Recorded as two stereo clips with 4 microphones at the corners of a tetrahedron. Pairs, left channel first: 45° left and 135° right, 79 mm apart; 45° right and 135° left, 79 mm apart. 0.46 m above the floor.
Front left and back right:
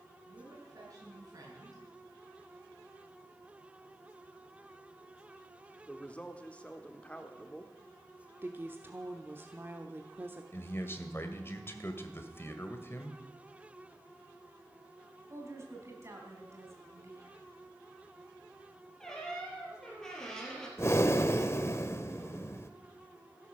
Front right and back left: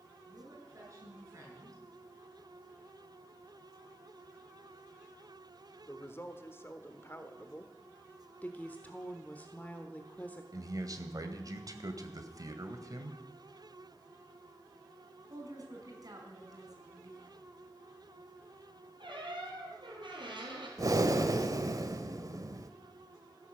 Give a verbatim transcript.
Your affectionate friend. The result is seldom palatable. Dickie's tone was mildly quizzical. And he has invited you to go to the theater with him? Folders were picked out by the designated.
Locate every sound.
0.2 s a woman speaking: straight behind, 6.5 m
5.8 s a woman speaking: 15° right, 1.4 m
8.4 s a woman speaking: 95° right, 1.0 m
10.5 s a man speaking: 105° left, 1.9 m
15.3 s a woman speaking: 170° left, 3.5 m
19.0 s a squeak: 130° left, 3.5 m
20.8 s breathing: 100° left, 1.0 m